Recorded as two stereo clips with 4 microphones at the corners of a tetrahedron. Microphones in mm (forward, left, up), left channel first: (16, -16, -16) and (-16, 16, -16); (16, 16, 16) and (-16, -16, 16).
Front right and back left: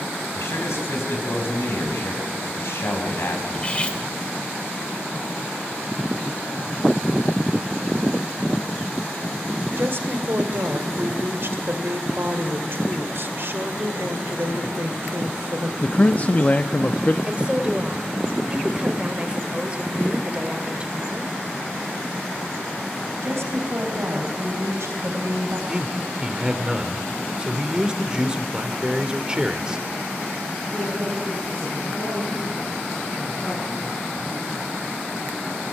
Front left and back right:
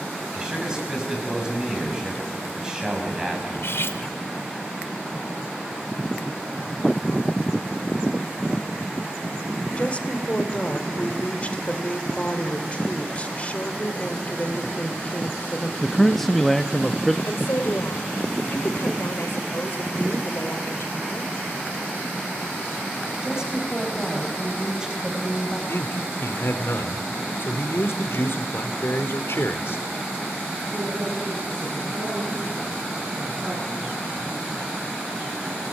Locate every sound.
0.3 s a man speaking: 60° right, 6.5 m
3.5 s cutlery clinking: 20° left, 1.6 m
9.8 s a woman speaking: 105° left, 2.5 m
15.8 s a man speaking: 35° right, 0.7 m
17.3 s a woman speaking: 70° left, 2.5 m
23.2 s a woman speaking: 150° left, 4 m
25.7 s a man speaking: 65° left, 2 m
30.7 s a woman speaking: 115° right, 9.5 m